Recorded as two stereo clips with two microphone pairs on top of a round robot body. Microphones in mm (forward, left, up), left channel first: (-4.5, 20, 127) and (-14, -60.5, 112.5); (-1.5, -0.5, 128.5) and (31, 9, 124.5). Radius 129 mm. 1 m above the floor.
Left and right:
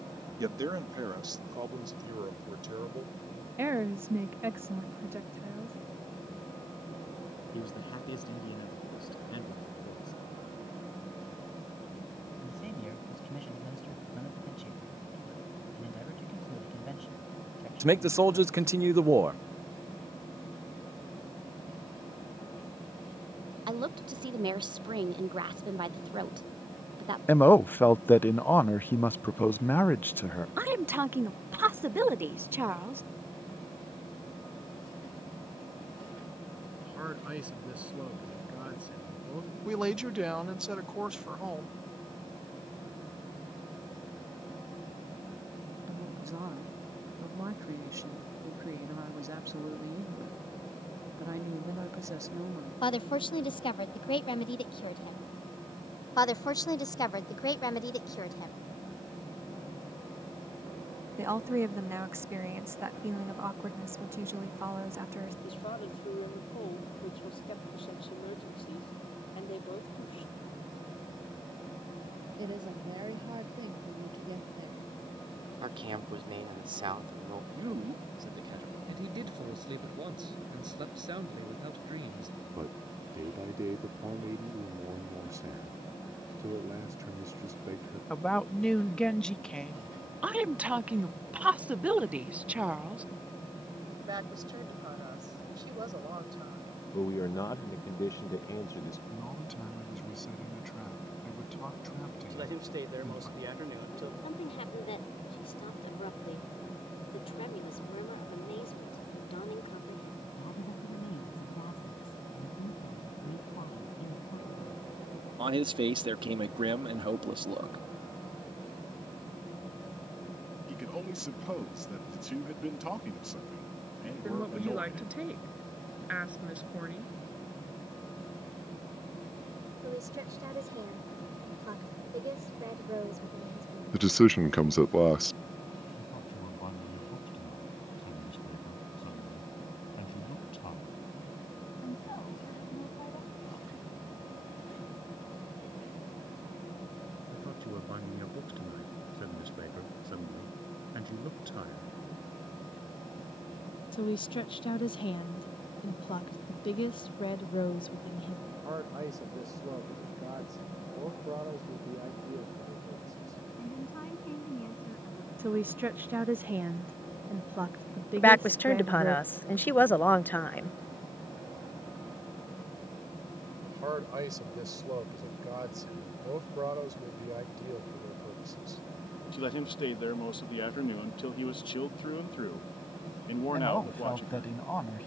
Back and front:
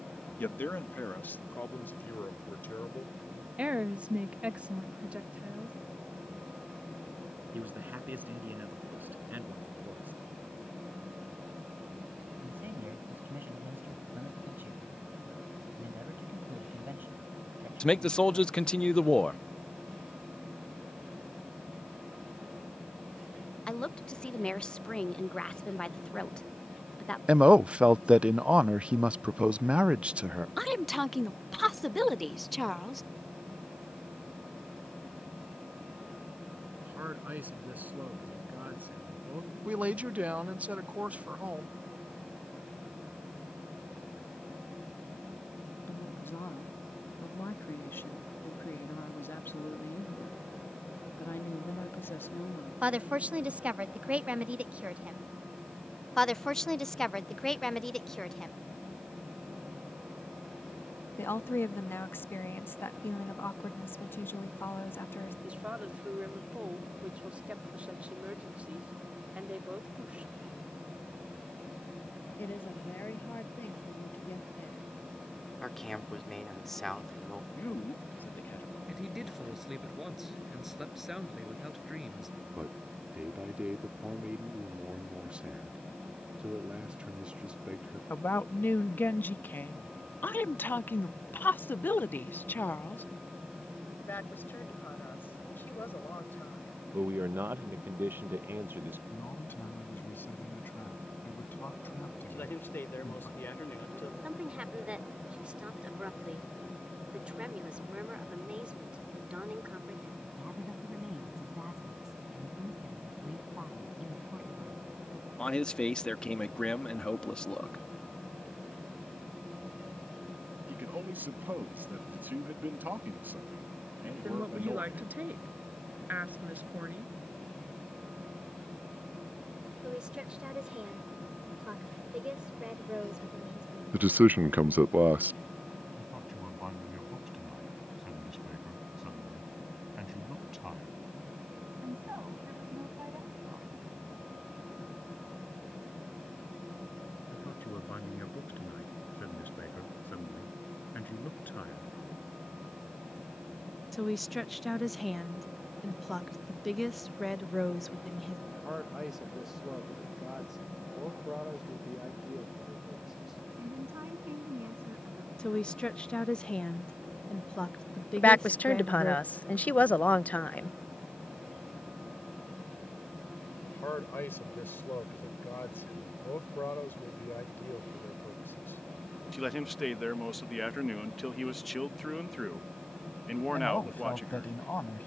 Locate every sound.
0.4 s a man speaking: 130° right; by 3.5 s 125° right
3.6 s a woman speaking: 35° right
7.5 s a man speaking: 50° left
12.4 s a man speaking: 10° right
17.8 s a man speaking: 100° right
23.7 s a woman speaking: 95° right
27.3 s a man speaking: 15° left
30.6 s a woman speaking: 65° right
36.8 s a man speaking: 20° right
39.6 s a woman speaking: 20° right
45.9 s a woman speaking: 150° right
52.8 s a woman speaking: 65° left
56.2 s a woman speaking: 120° left
61.2 s a woman speaking: 155° right
65.4 s a woman speaking: 70° left
72.4 s a woman speaking: 130° right
75.6 s a man speaking: 80° right
77.5 s a man speaking: 130° right
78.9 s a man speaking: 65° right
82.5 s a man speaking: 45° right
88.1 s a woman speaking: 165° left
90.2 s a woman speaking: 160° right
94.0 s a woman speaking: 135° right
96.9 s a man speaking: 30° left
99.1 s a man speaking: 170° left
102.3 s a man speaking: 140° right
104.2 s a woman speaking: 75° left
110.2 s a woman speaking: 90° left
115.4 s a man speaking: 95° right
120.7 s a man speaking: 15° right
124.2 s a woman speaking: 20° right
129.8 s a woman speaking: 45° right
133.9 s a man speaking: 10° right
136.0 s a man speaking: 95° left
141.8 s a woman speaking: 40° left
147.3 s a man speaking: 125° right
153.9 s a woman speaking: 105° left
158.5 s a man speaking: 60° right
163.6 s a woman speaking: 15° left
165.4 s a woman speaking: 110° right
168.2 s a woman speaking: 155° left
173.6 s a man speaking: 140° right
179.3 s a man speaking: 110° left
183.5 s a man speaking: 155° left